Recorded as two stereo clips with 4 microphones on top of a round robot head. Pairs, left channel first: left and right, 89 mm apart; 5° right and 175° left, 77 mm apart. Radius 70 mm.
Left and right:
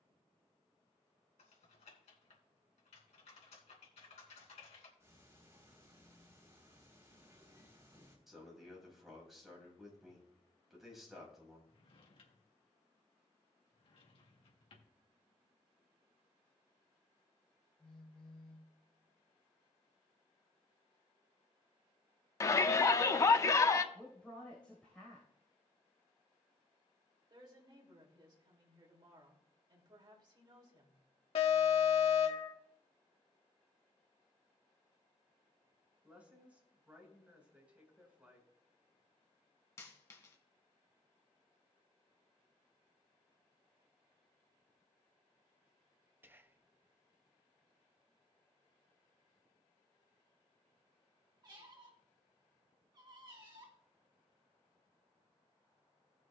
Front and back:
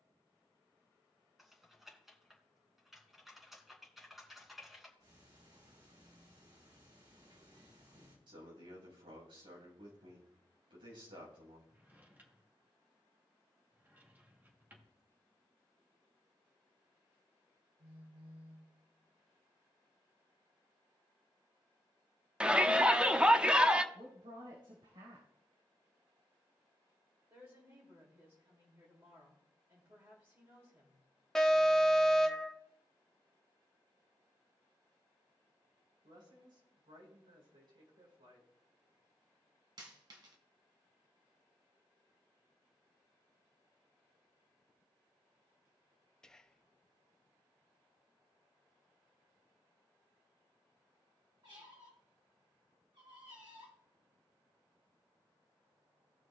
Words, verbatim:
Some of the other frogs started with me, but they stopped along. What brought it to Pat? There's a neighbor of his coming here tomorrow, and perhaps he knows him. Blessings brighten as they take their flight.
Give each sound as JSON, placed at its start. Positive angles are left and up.
{"t": 1.4, "sound": "typing on a keyboard", "azimuth_deg": 85, "distance_m": 2.0}
{"t": 5.0, "sound": "ticking", "azimuth_deg": -150, "distance_m": 3.5}
{"t": 8.3, "sound": "a man speaking", "azimuth_deg": 180, "distance_m": 5.5}
{"t": 11.7, "sound": "a drawer", "azimuth_deg": 110, "distance_m": 2.0}
{"t": 17.8, "sound": "a phone buzzing", "azimuth_deg": 170, "distance_m": 2.5}
{"t": 22.4, "sound": "a shout", "azimuth_deg": 105, "distance_m": 0.9}
{"t": 23.9, "sound": "a woman speaking", "azimuth_deg": 165, "distance_m": 4.0}
{"t": 27.3, "sound": "a woman speaking", "azimuth_deg": -125, "distance_m": 2.0}
{"t": 31.4, "sound": "an alarm", "azimuth_deg": 75, "distance_m": 1.5}
{"t": 36.0, "sound": "a woman speaking", "azimuth_deg": -165, "distance_m": 4.0}
{"t": 39.8, "sound": "a dropped coin", "azimuth_deg": 145, "distance_m": 1.5}
{"t": 46.2, "sound": "whispering", "azimuth_deg": -75, "distance_m": 0.6}
{"t": 51.4, "sound": "a squeak", "azimuth_deg": -130, "distance_m": 2.0}